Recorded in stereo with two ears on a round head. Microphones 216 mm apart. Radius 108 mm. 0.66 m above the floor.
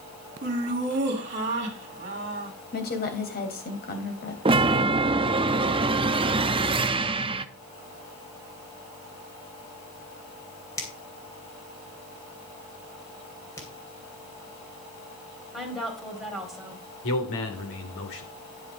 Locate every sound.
0.4 s laughter: 40° right (ahead or behind), 2.5 m
2.7 s a woman speaking: 40° left (ahead or behind), 3 m
4.5 s a chime: 20° right (ahead or behind), 0.6 m
10.8 s a finger snap: 15° left (ahead or behind), 3 m
15.5 s a woman speaking: centre (ahead or behind), 2.5 m
17.0 s a man speaking: 60° left (ahead or behind), 3 m